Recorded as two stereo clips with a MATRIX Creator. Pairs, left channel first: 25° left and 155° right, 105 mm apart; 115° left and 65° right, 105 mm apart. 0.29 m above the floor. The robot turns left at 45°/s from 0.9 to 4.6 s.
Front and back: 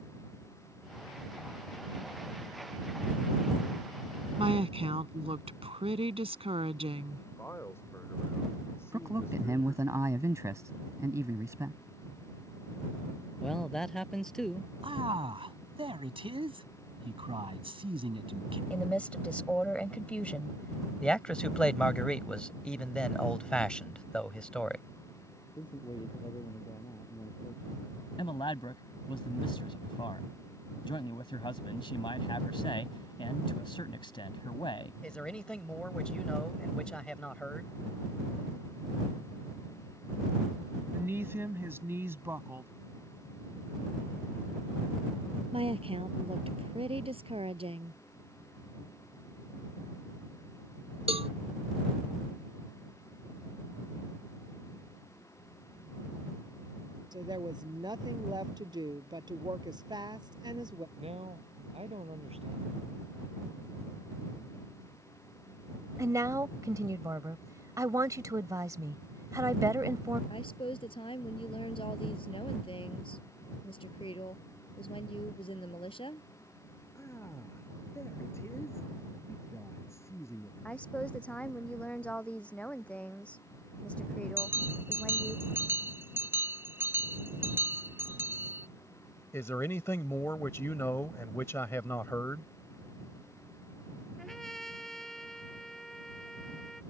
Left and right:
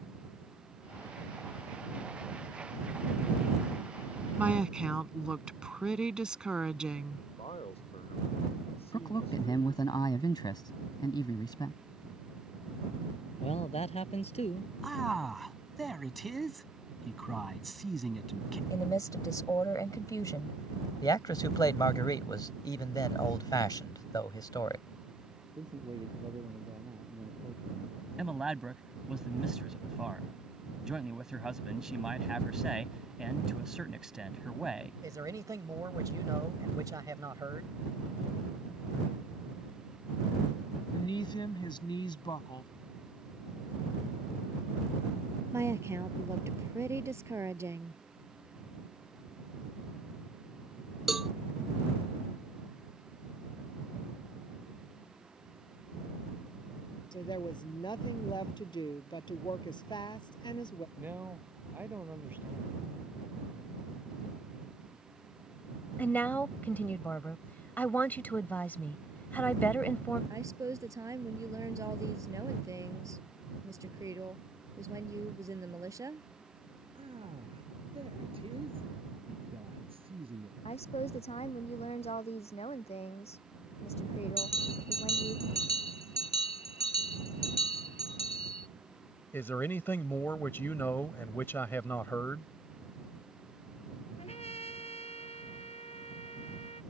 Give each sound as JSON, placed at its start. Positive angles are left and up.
{"t": 4.4, "sound": "a woman speaking", "azimuth_deg": -140}
{"t": 7.4, "sound": "a man speaking", "azimuth_deg": 90}
{"t": 8.9, "sound": "a man speaking", "azimuth_deg": 150}
{"t": 13.4, "sound": "a man speaking", "azimuth_deg": 110}
{"t": 14.8, "sound": "a man speaking", "azimuth_deg": -160}
{"t": 18.7, "sound": "a woman speaking", "azimuth_deg": 95}
{"t": 21.0, "sound": "a man speaking", "azimuth_deg": 100}
{"t": 25.6, "sound": "a man speaking", "azimuth_deg": -20}
{"t": 28.2, "sound": "a man speaking", "azimuth_deg": 15}
{"t": 35.0, "sound": "a man speaking", "azimuth_deg": -50}
{"t": 40.9, "sound": "a woman speaking", "azimuth_deg": 140}
{"t": 45.5, "sound": "a woman speaking", "azimuth_deg": -130}
{"t": 51.1, "sound": "a cowbell", "azimuth_deg": -155}
{"t": 57.1, "sound": "a woman speaking", "azimuth_deg": 155}
{"t": 61.0, "sound": "a man speaking", "azimuth_deg": -140}
{"t": 66.0, "sound": "a woman speaking", "azimuth_deg": 175}
{"t": 70.3, "sound": "a woman speaking", "azimuth_deg": -10}
{"t": 77.0, "sound": "a man speaking", "azimuth_deg": -40}
{"t": 80.7, "sound": "a woman speaking", "azimuth_deg": 100}
{"t": 84.4, "sound": "a bell", "azimuth_deg": 135}
{"t": 89.3, "sound": "a man speaking", "azimuth_deg": 65}
{"t": 94.2, "sound": "a trumpet", "azimuth_deg": 110}